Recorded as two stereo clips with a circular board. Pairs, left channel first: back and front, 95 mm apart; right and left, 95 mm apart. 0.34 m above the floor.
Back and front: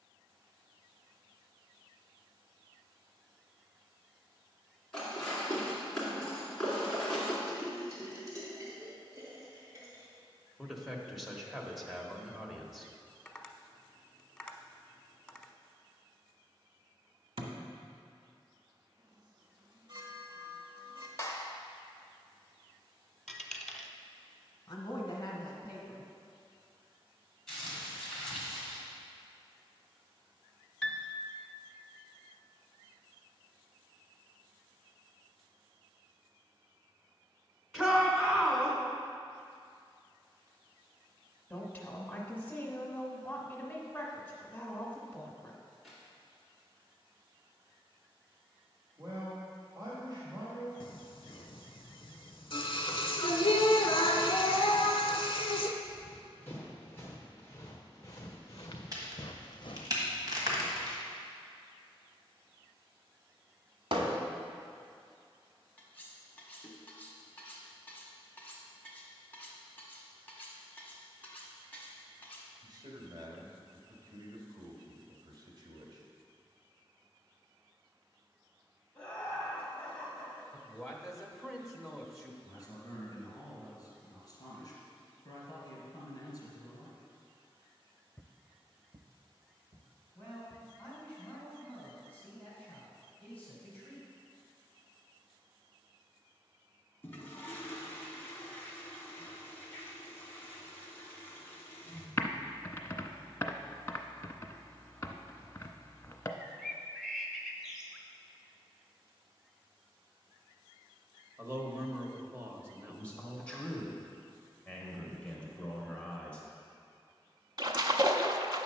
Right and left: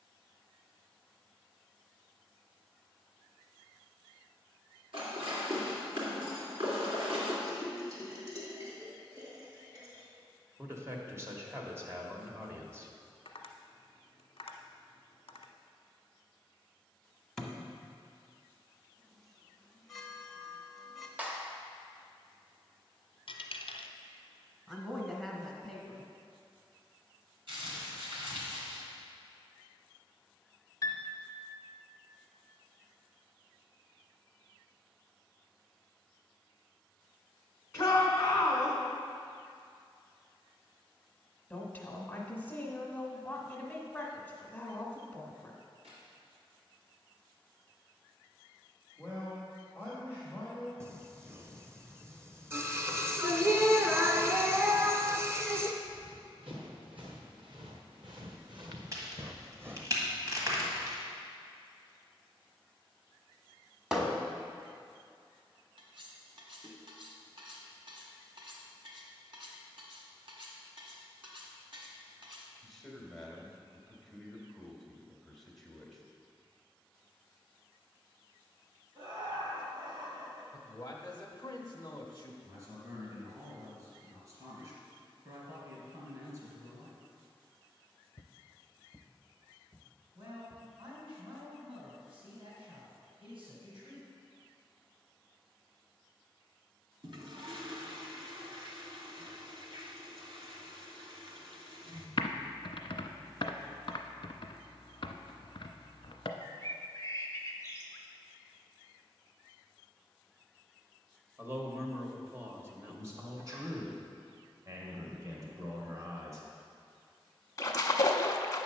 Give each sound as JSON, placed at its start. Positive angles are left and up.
{"t": 4.9, "sound": "dishes clattering", "azimuth_deg": 100, "distance_m": 3.0}
{"t": 7.4, "sound": "a splash", "azimuth_deg": 50, "distance_m": 2.0}
{"t": 10.6, "sound": "a man speaking", "azimuth_deg": 90, "distance_m": 1.1}
{"t": 13.2, "sound": "tapping", "azimuth_deg": -100, "distance_m": 0.8}
{"t": 17.4, "sound": "a thud", "azimuth_deg": -5, "distance_m": 1.0}
{"t": 19.0, "sound": "a chime", "azimuth_deg": 0, "distance_m": 1.1}
{"t": 21.2, "sound": "a clap", "azimuth_deg": 150, "distance_m": 0.8}
{"t": 23.3, "sound": "a dropped coin", "azimuth_deg": -95, "distance_m": 0.8}
{"t": 24.7, "sound": "a woman speaking", "azimuth_deg": 165, "distance_m": 1.1}
{"t": 27.5, "sound": "crumpling", "azimuth_deg": 100, "distance_m": 2.0}
{"t": 30.8, "sound": "a piano", "azimuth_deg": -105, "distance_m": 1.0}
{"t": 37.7, "sound": "a shout", "azimuth_deg": -95, "distance_m": 1.5}
{"t": 41.5, "sound": "a woman speaking", "azimuth_deg": -135, "distance_m": 1.1}
{"t": 45.8, "sound": "keys jangling", "azimuth_deg": 90, "distance_m": 3.0}
{"t": 49.0, "sound": "a man speaking", "azimuth_deg": 25, "distance_m": 1.7}
{"t": 50.8, "sound": "singing", "azimuth_deg": 150, "distance_m": 0.7}
{"t": 55.8, "sound": "running footsteps", "azimuth_deg": 105, "distance_m": 2.5}
{"t": 58.9, "sound": "a crack", "azimuth_deg": 45, "distance_m": 1.6}
{"t": 63.9, "sound": "hammering", "azimuth_deg": 5, "distance_m": 1.1}
{"t": 65.8, "sound": "cutlery clinking", "azimuth_deg": 110, "distance_m": 1.4}
{"t": 72.6, "sound": "a man speaking", "azimuth_deg": 0, "distance_m": 1.3}
{"t": 79.0, "sound": "laughter", "azimuth_deg": 105, "distance_m": 2.0}
{"t": 80.5, "sound": "a man speaking", "azimuth_deg": -85, "distance_m": 1.0}
{"t": 82.4, "sound": "a man speaking", "azimuth_deg": 135, "distance_m": 2.5}
{"t": 88.2, "sound": "footsteps", "azimuth_deg": -95, "distance_m": 0.6}
{"t": 90.2, "sound": "a man speaking", "azimuth_deg": 105, "distance_m": 3.0}
{"t": 97.0, "sound": "a toilet flushing", "azimuth_deg": 115, "distance_m": 1.1}
{"t": 102.2, "sound": "typing on a keyboard", "azimuth_deg": -115, "distance_m": 0.6}
{"t": 106.4, "sound": "a bird", "azimuth_deg": -80, "distance_m": 1.0}
{"t": 111.4, "sound": "a man speaking", "azimuth_deg": 45, "distance_m": 1.0}
{"t": 112.9, "sound": "a man speaking", "azimuth_deg": 110, "distance_m": 1.1}
{"t": 117.6, "sound": "a splash", "azimuth_deg": -40, "distance_m": 0.5}